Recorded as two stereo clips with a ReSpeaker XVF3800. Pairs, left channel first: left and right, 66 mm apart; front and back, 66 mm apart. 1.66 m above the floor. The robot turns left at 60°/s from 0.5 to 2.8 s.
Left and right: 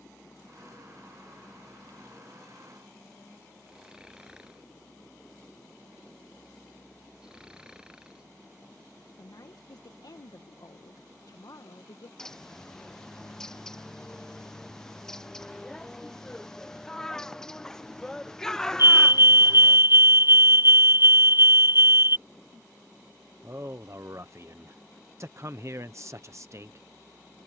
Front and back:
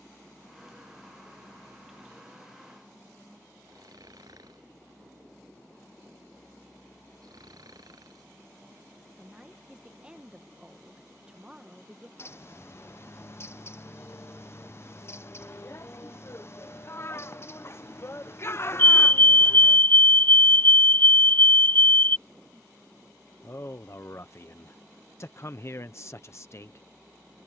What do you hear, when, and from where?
3.7 s snoring: 170° right
9.2 s a woman speaking: 105° left
12.2 s a bird: 10° left
18.8 s a fire alarm: 55° right
23.4 s a man speaking: 45° right